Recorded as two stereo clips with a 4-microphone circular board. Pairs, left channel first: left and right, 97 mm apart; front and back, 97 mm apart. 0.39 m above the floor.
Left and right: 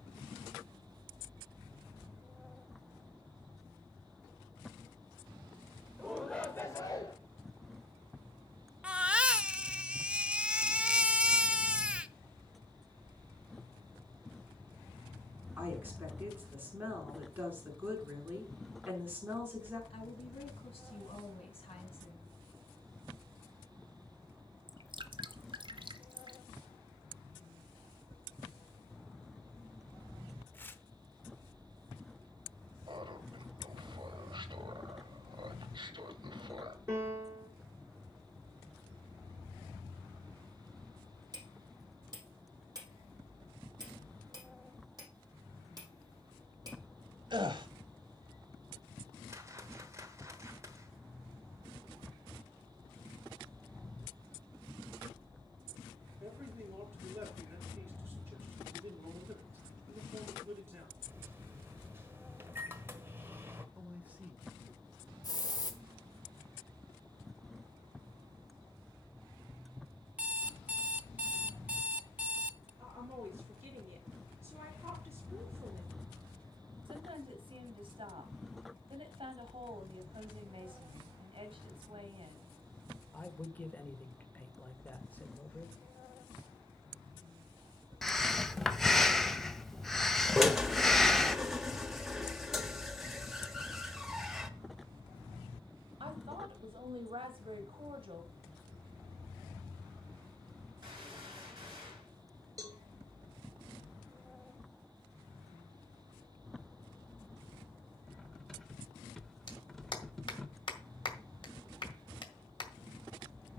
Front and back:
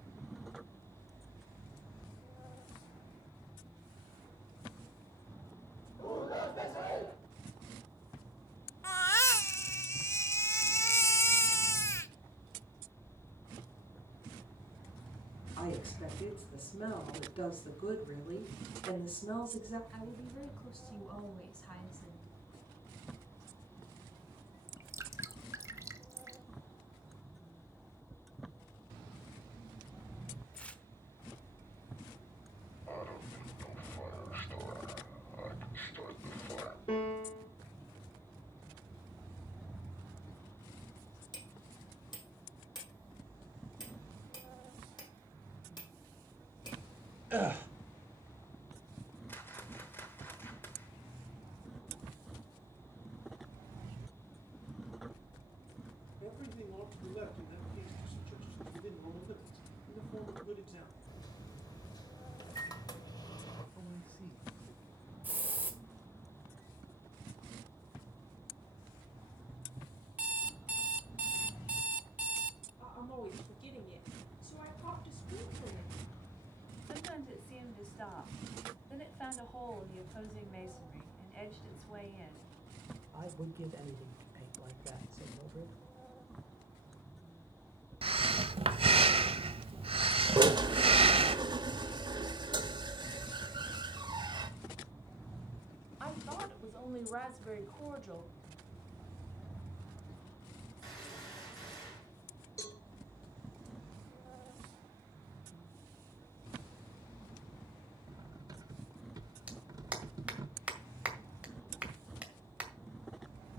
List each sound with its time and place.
6.0 s a shout: 10° right, 1.1 m; by 7.2 s 65° left, 1.3 m
8.8 s a baby crying: 20° right, 0.5 m
15.6 s a woman speaking: 20° right, 5 m
19.9 s a woman speaking: 80° left, 4.5 m
24.7 s dripping: 120° right, 0.8 m
30.5 s tearing paper: 55° left, 0.7 m
32.9 s laughter: 65° right, 1.8 m
36.9 s a piano: 25° right, 6 m
41.3 s hammering: 40° right, 4.5 m
47.3 s a gasp: 110° right, 1.5 m
49.3 s a whoosh: 50° right, 1.3 m
56.2 s a man speaking: 25° right, 6 m
61.1 s a microwave: 30° right, 1.3 m
63.8 s a man speaking: 45° right, 1.2 m
65.2 s a hiss: 115° left, 1.7 m
70.2 s an alarm clock: 135° right, 0.5 m
72.8 s a woman speaking: 25° right, 6 m
76.8 s a woman speaking: 70° right, 3 m
83.1 s a man speaking: 150° left, 1.3 m
88.0 s breathing: 175° left, 0.6 m
90.4 s a drill: 175° right, 1.0 m
96.0 s a woman speaking: 90° right, 1.8 m
100.8 s a gunshot: 45° right, 5.5 m
102.6 s a cowbell: 45° right, 1.8 m
108.1 s cutlery clinking: 175° left, 0.7 m
109.5 s a clap: 105° left, 1.8 m